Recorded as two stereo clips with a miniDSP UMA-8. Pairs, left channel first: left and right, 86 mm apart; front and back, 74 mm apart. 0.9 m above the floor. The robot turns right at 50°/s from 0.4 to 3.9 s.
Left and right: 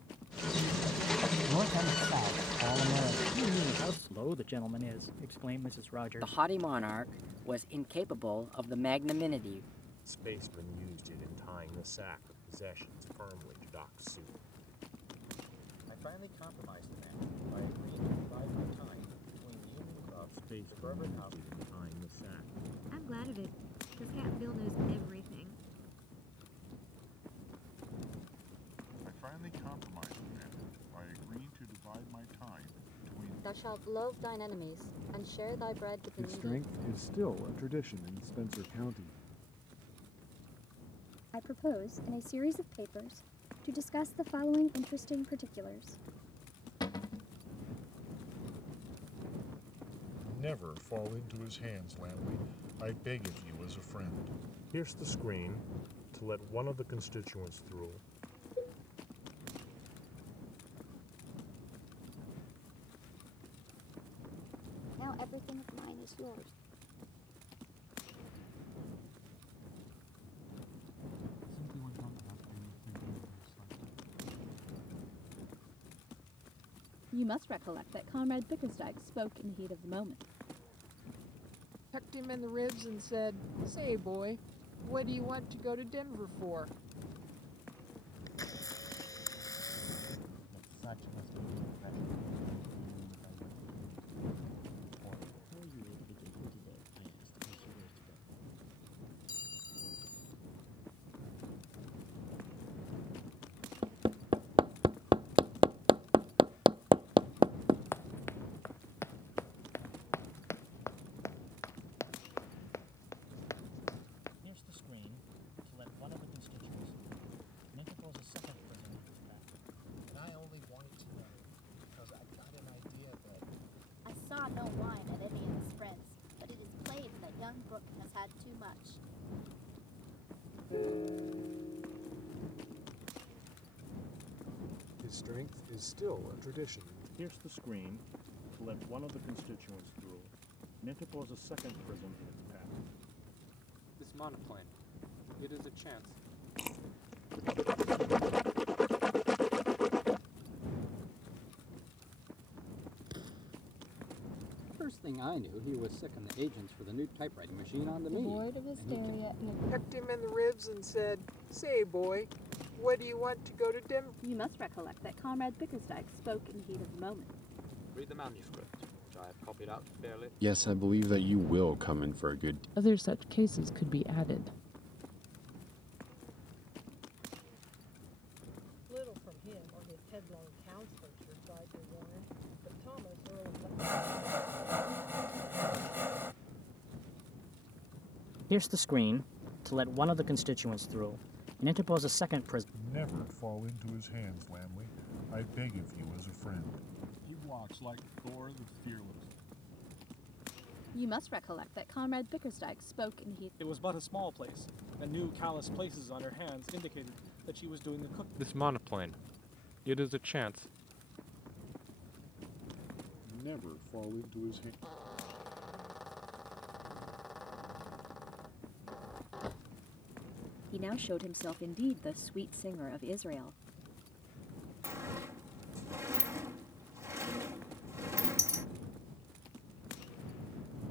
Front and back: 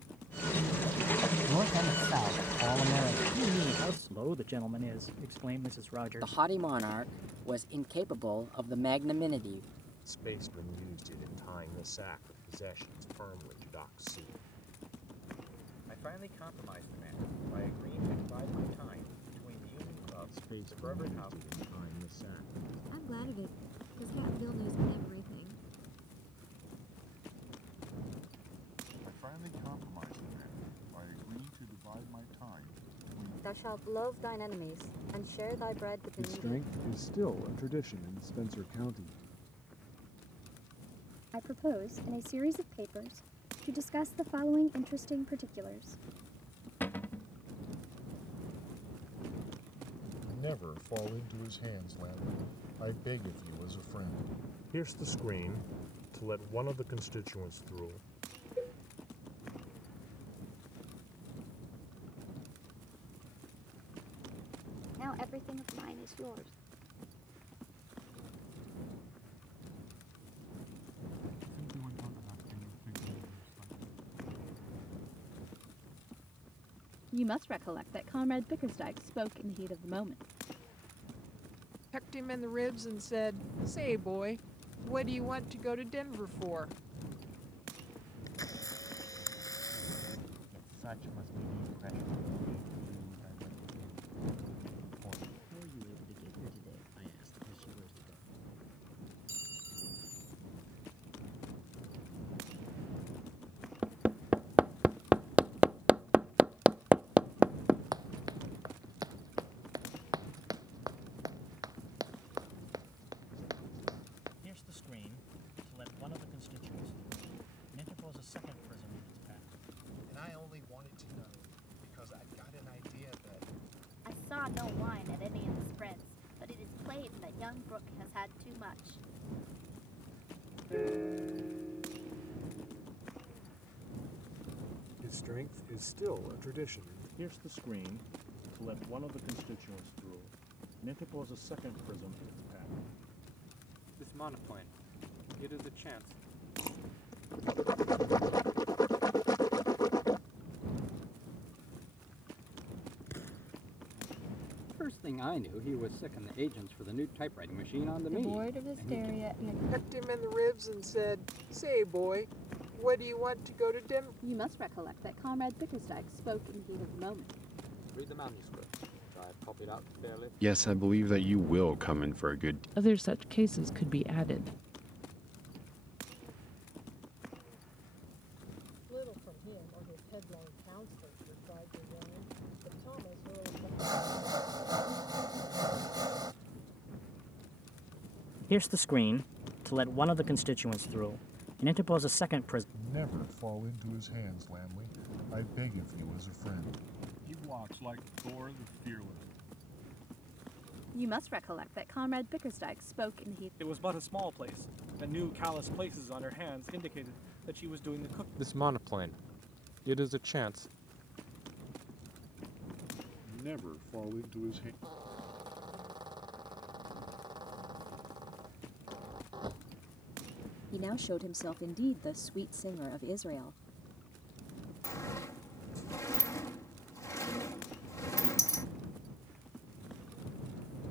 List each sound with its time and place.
1.5 s a man speaking: 150° right; by 3.2 s 60° right
3.3 s a man speaking: 115° left; by 6.4 s 145° left
6.2 s a man speaking: 160° right
10.1 s a man speaking: 35° right
15.9 s a man speaking: 65° left
20.3 s a man speaking: 25° left
22.9 s a woman speaking: 15° right
29.1 s a man speaking: 165° right
33.4 s a woman speaking: 50° left
36.2 s a man speaking: 25° left
41.3 s a woman speaking: 135° left
46.8 s a cupboard door: 60° left
50.2 s a man speaking: straight ahead
54.7 s a man speaking: 40° left
58.6 s a cowbell: 90° left
65.0 s a woman speaking: 105° left
71.4 s a man speaking: 120° left
77.1 s a woman speaking: 105° right
81.9 s a woman speaking: 90° right
88.3 s a camera shutter: 40° left
90.5 s a man speaking: 105° left
95.5 s a man speaking: 95° left
99.3 s a clink: 130° left
103.8 s hammering: 105° right
107.9 s running footsteps: 155° left; by 114.3 s 145° left
114.4 s a man speaking: 85° right
120.1 s a man speaking: 85° left
124.0 s a woman speaking: 110° right
130.7 s a piano: 95° left
135.0 s a man speaking: 130° right
137.2 s a man speaking: 145° right
144.0 s a man speaking: 55° left
146.6 s a whoosh: straight ahead
153.1 s an explosion: 55° right
154.7 s a man speaking: 65° right
158.1 s a woman speaking: 105° left
159.7 s a woman speaking: 140° left
164.2 s a woman speaking: 155° left
167.9 s a man speaking: 5° right
170.4 s a man speaking: 105° right
172.8 s a woman speaking: 75° left
178.9 s a woman speaking: 10° right
183.8 s sawing: 155° right
188.5 s a man speaking: 50° right
192.7 s a man speaking: 150° left
197.3 s a man speaking: 115° left
200.9 s a woman speaking: 125° left
203.6 s a man speaking: 120° left
208.4 s a man speaking: 160° right
213.2 s a man speaking: 110° left
214.8 s a squeak: straight behind
220.7 s a woman speaking: 20° left
224.8 s a sliding door: 40° right